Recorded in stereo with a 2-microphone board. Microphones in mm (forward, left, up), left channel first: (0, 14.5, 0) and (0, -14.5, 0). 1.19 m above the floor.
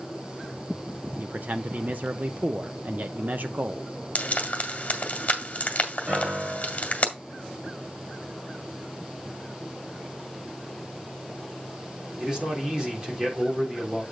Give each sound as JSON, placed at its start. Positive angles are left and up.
{"t": 1.2, "sound": "a man speaking", "side_deg": -70, "distance_m": 0.6}
{"t": 4.2, "sound": "frying", "side_deg": 45, "distance_m": 1.8}
{"t": 6.1, "sound": "a piano", "side_deg": -45, "distance_m": 5.0}
{"t": 12.2, "sound": "a man speaking", "side_deg": -30, "distance_m": 3.5}